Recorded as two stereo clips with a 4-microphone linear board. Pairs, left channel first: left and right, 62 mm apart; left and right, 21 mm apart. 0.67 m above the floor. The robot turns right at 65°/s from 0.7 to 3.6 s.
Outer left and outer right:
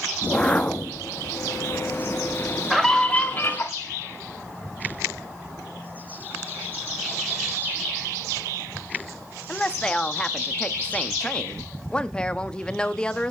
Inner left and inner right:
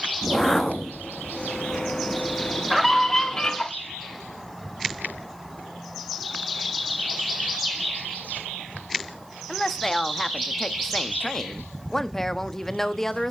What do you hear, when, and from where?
0.2 s a whoosh: 20° left (ahead or behind), 1.0 m; by 1.0 s 25° left (ahead or behind), 1.0 m
2.7 s a scream: straight ahead, 1.7 m; by 3.7 s 55° left, 1.7 m
9.5 s a woman speaking: 15° left (ahead or behind), 0.6 m